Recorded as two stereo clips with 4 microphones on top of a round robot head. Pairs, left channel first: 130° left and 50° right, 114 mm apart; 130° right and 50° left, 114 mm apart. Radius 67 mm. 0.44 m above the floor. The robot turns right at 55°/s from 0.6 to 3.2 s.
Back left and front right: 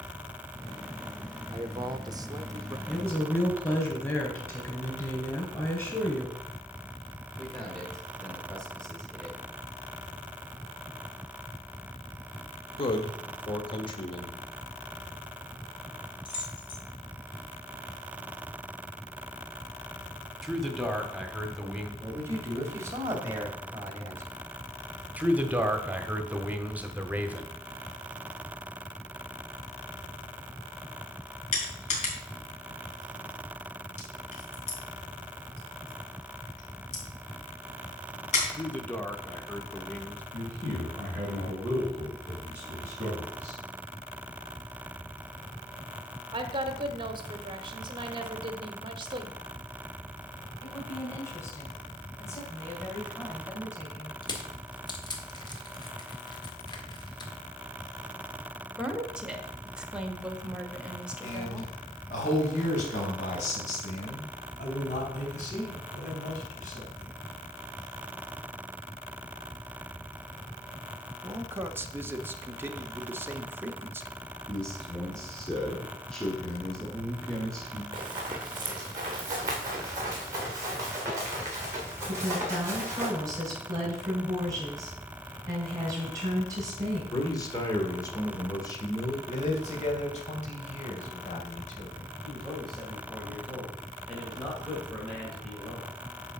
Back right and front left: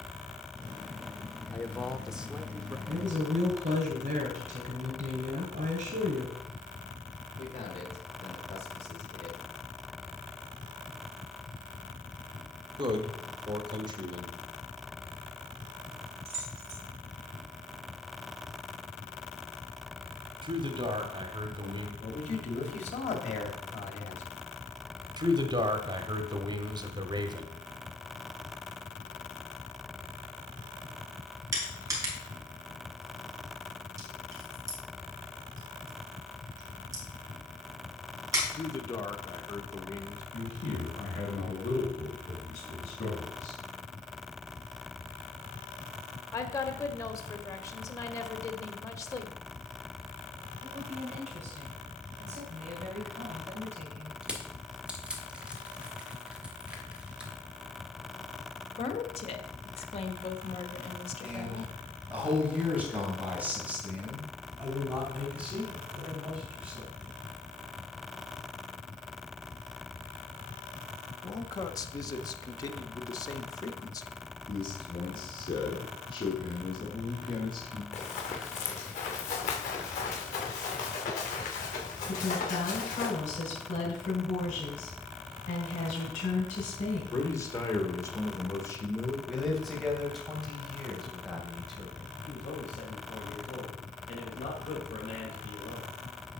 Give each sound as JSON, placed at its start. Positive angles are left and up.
{"t": 1.5, "sound": "a man speaking", "azimuth_deg": -70, "distance_m": 0.9}
{"t": 2.9, "sound": "a woman speaking", "azimuth_deg": 45, "distance_m": 3.5}
{"t": 7.4, "sound": "a man speaking", "azimuth_deg": -145, "distance_m": 1.6}
{"t": 12.8, "sound": "a man speaking", "azimuth_deg": 95, "distance_m": 1.5}
{"t": 16.2, "sound": "keys jangling", "azimuth_deg": 85, "distance_m": 2.5}
{"t": 20.4, "sound": "a man speaking", "azimuth_deg": 40, "distance_m": 1.5}
{"t": 22.0, "sound": "a man speaking", "azimuth_deg": -115, "distance_m": 2.0}
{"t": 25.2, "sound": "a man speaking", "azimuth_deg": 20, "distance_m": 1.1}
{"t": 31.5, "sound": "crushing", "azimuth_deg": 110, "distance_m": 3.5}
{"t": 38.5, "sound": "a man speaking", "azimuth_deg": -165, "distance_m": 1.0}
{"t": 40.3, "sound": "a man speaking", "azimuth_deg": -130, "distance_m": 4.0}
{"t": 46.3, "sound": "a woman speaking", "azimuth_deg": -75, "distance_m": 1.3}
{"t": 50.6, "sound": "a woman speaking", "azimuth_deg": 65, "distance_m": 2.5}
{"t": 54.2, "sound": "crushing", "azimuth_deg": 125, "distance_m": 1.7}
{"t": 58.8, "sound": "a woman speaking", "azimuth_deg": -130, "distance_m": 1.4}
{"t": 61.2, "sound": "a man speaking", "azimuth_deg": 125, "distance_m": 4.0}
{"t": 64.6, "sound": "a man speaking", "azimuth_deg": 130, "distance_m": 3.5}
{"t": 71.2, "sound": "a man speaking", "azimuth_deg": -105, "distance_m": 0.9}
{"t": 74.5, "sound": "a man speaking", "azimuth_deg": -145, "distance_m": 1.9}
{"t": 77.9, "sound": "running footsteps", "azimuth_deg": -100, "distance_m": 1.7}
{"t": 82.1, "sound": "a woman speaking", "azimuth_deg": -115, "distance_m": 5.0}
{"t": 87.1, "sound": "a man speaking", "azimuth_deg": 180, "distance_m": 1.8}
{"t": 89.3, "sound": "a man speaking", "azimuth_deg": 140, "distance_m": 2.5}
{"t": 92.2, "sound": "a man speaking", "azimuth_deg": -140, "distance_m": 2.5}